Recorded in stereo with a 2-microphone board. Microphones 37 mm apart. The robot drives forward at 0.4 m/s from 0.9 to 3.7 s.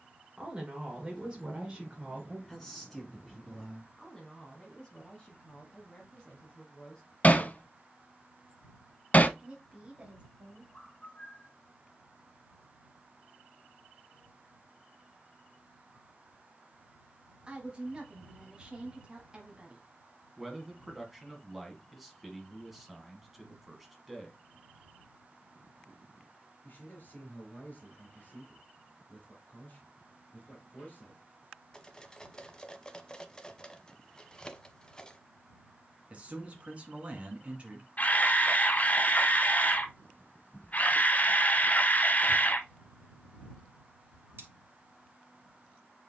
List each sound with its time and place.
0.4 s a woman speaking: 20° right (ahead or behind), 3 m; by 2.4 s 25° right (ahead or behind), 2.5 m
2.5 s a man speaking: 10° left (ahead or behind), 1.6 m
4.0 s a woman speaking: 15° left (ahead or behind), 1.2 m
7.2 s hammering: 40° left (ahead or behind), 0.6 m
9.4 s a woman speaking: 30° right (ahead or behind), 1.3 m
10.7 s a bird: 30° left (ahead or behind), 2.5 m
17.5 s a woman speaking: 25° right (ahead or behind), 1.0 m
20.4 s a man speaking: 5° right (ahead or behind), 1.3 m
26.6 s a man speaking: 45° left (ahead or behind), 2.5 m
31.7 s cutlery clinking: 20° left (ahead or behind), 0.7 m
36.1 s a man speaking: 35° right (ahead or behind), 1.5 m
38.0 s a camera shutter: 40° left (ahead or behind), 0.7 m
44.4 s cutlery clinking: 65° right (ahead or behind), 1.5 m